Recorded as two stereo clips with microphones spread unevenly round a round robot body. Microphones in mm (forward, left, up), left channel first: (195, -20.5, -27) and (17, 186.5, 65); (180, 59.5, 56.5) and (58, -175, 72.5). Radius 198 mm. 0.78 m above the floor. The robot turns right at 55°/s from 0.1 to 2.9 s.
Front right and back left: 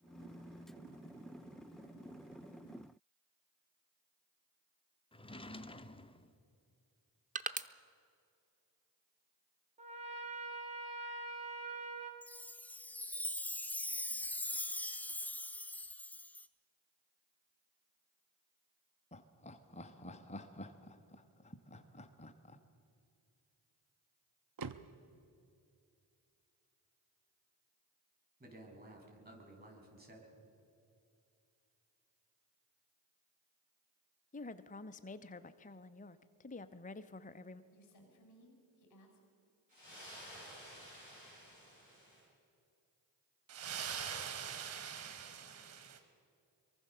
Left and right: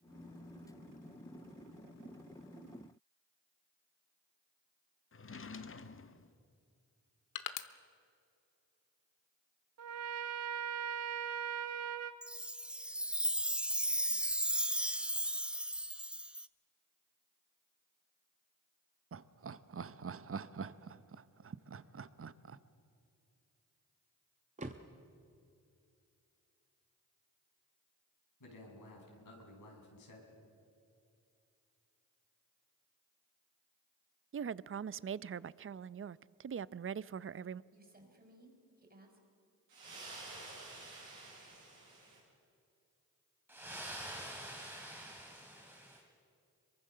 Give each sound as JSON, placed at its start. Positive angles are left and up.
{"t": 5.1, "sound": "a drawer", "azimuth_deg": 20, "distance_m": 1.1}
{"t": 7.3, "sound": "crushing", "azimuth_deg": 70, "distance_m": 0.9}
{"t": 9.8, "sound": "a trumpet", "azimuth_deg": -150, "distance_m": 0.8}
{"t": 12.2, "sound": "a chime", "azimuth_deg": -25, "distance_m": 0.6}
{"t": 19.1, "sound": "laughter", "azimuth_deg": -90, "distance_m": 0.9}
{"t": 24.6, "sound": "a door slam", "azimuth_deg": 170, "distance_m": 0.5}
{"t": 28.4, "sound": "a man speaking", "azimuth_deg": 75, "distance_m": 5.5}
{"t": 34.3, "sound": "a woman speaking", "azimuth_deg": -80, "distance_m": 0.5}
{"t": 37.7, "sound": "a woman speaking", "azimuth_deg": -65, "distance_m": 5.0}
{"t": 39.7, "sound": "a splash", "azimuth_deg": -155, "distance_m": 9.5}
{"t": 43.5, "sound": "a splash", "azimuth_deg": 160, "distance_m": 1.2}